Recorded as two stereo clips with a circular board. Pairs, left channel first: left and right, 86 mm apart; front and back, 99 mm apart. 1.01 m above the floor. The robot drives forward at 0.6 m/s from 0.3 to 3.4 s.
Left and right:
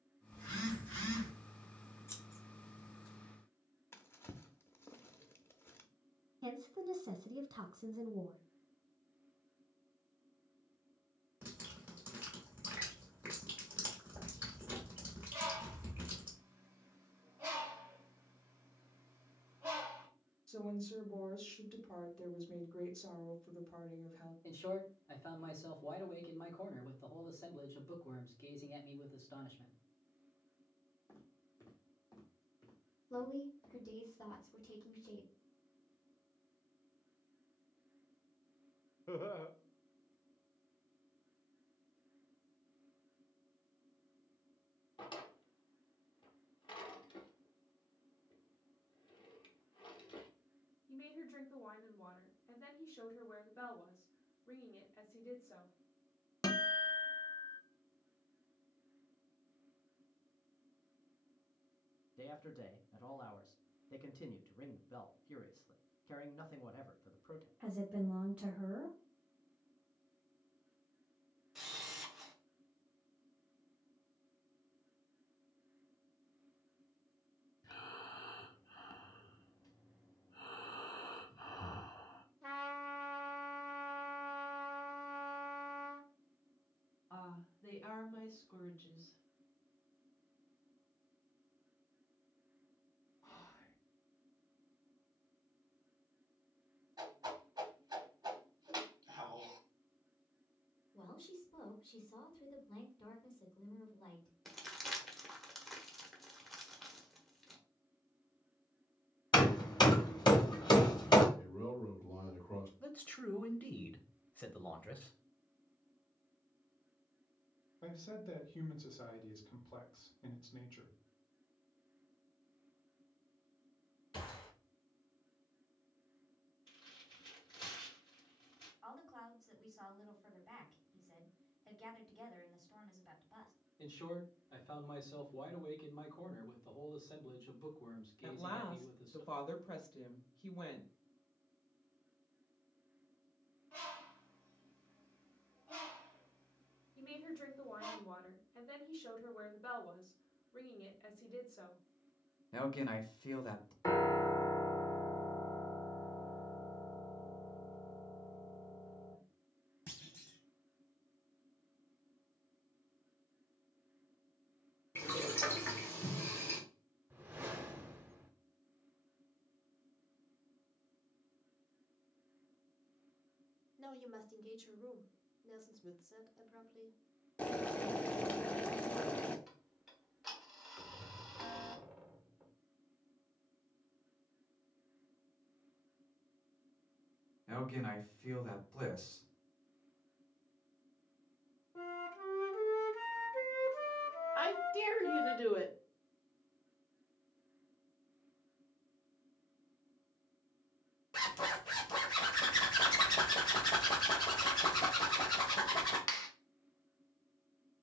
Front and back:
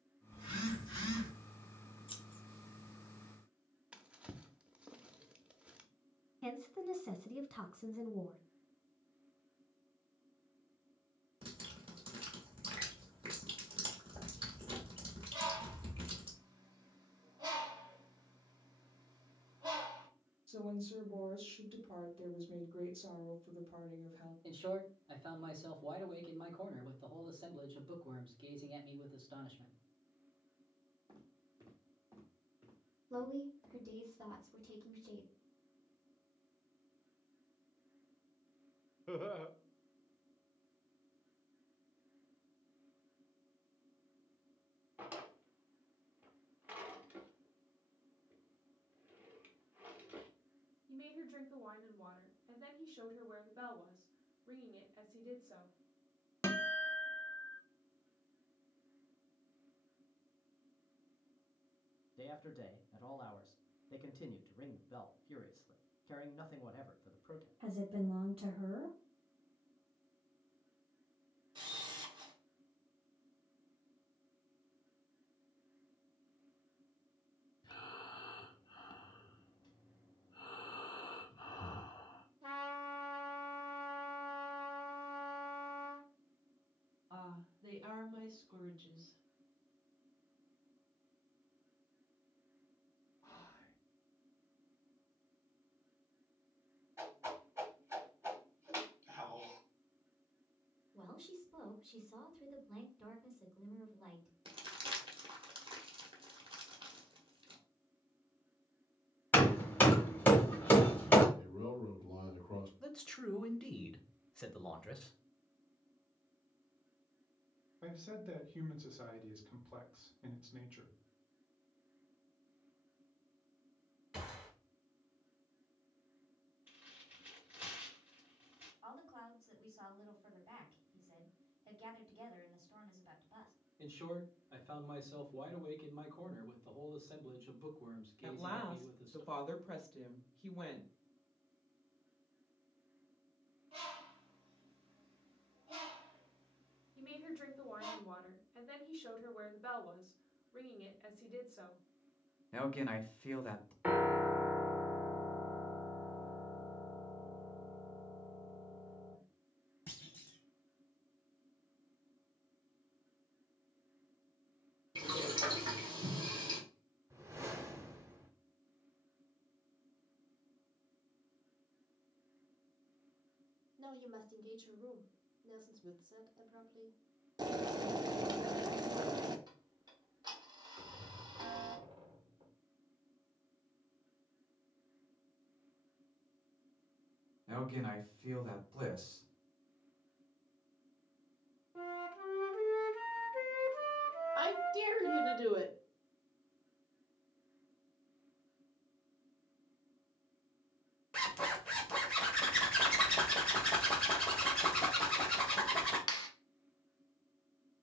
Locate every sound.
0.3 s a phone buzzing: 25° left, 3.5 m; by 1.3 s 35° left, 3 m
2.1 s scissors: 30° left, 0.9 m; by 2.4 s 40° left, 0.8 m
3.9 s a drawer: 115° left, 0.5 m
6.4 s a woman speaking: 100° right, 0.9 m
11.4 s dripping: 160° right, 1.8 m
15.3 s a bird: 145° right, 1.1 m
20.5 s a woman speaking: 170° left, 1.9 m
24.4 s a man speaking: 145° left, 1.6 m
31.1 s footsteps: 145° left, 1.9 m; by 33.8 s 95° left, 2.5 m
33.1 s a woman speaking: 125° left, 1.6 m
39.1 s laughter: 75° left, 0.5 m
45.0 s a drawer: 110° left, 1.0 m
50.9 s a woman speaking: 140° left, 1.2 m
56.4 s a guitar: 60° left, 0.6 m
62.2 s a man speaking: 50° left, 1.1 m
67.6 s a woman speaking: 165° right, 1.0 m
71.5 s a camera shutter: 175° right, 1.0 m
77.6 s breathing: 45° left, 0.7 m
82.4 s a trumpet: 175° left, 2.5 m
87.1 s a woman speaking: 150° left, 1.7 m
93.2 s whispering: 50° left, 1.0 m
97.0 s a whoosh: 120° right, 0.9 m
100.9 s a woman speaking: 95° left, 2.5 m
104.5 s crumpling: straight behind, 1.0 m
109.3 s hammering: 70° left, 1.1 m
111.4 s a man speaking: 140° left, 2.5 m
112.8 s a man speaking: 70° left, 0.8 m
117.8 s a man speaking: 105° left, 2 m
124.1 s a gunshot: 100° left, 2.5 m
126.7 s tearing paper: 110° left, 3 m
128.8 s a woman speaking: straight behind, 2.5 m
133.8 s a man speaking: 120° left, 2.0 m
138.2 s a woman speaking: 90° left, 1.3 m
143.7 s a bird: 160° left, 1.5 m
147.0 s a woman speaking: 100° left, 2.5 m
152.5 s a man speaking: 75° left, 0.8 m
153.8 s a piano: 110° left, 0.8 m
159.9 s a clunk: 50° left, 0.9 m
164.9 s boiling: 150° left, 1.7 m
167.1 s a whoosh: 140° right, 0.7 m
173.8 s a woman speaking: 175° right, 0.8 m
177.4 s boiling: 155° left, 0.6 m
179.5 s ticking: straight behind, 1.1 m
180.8 s a squeak: 175° right, 1.0 m
187.5 s a man speaking: 165° left, 1.8 m
191.8 s a flute: 115° left, 0.9 m
194.3 s a woman speaking: 155° left, 0.8 m
201.1 s a zipper: 80° left, 1.2 m
206.1 s a clap: 45° left, 0.9 m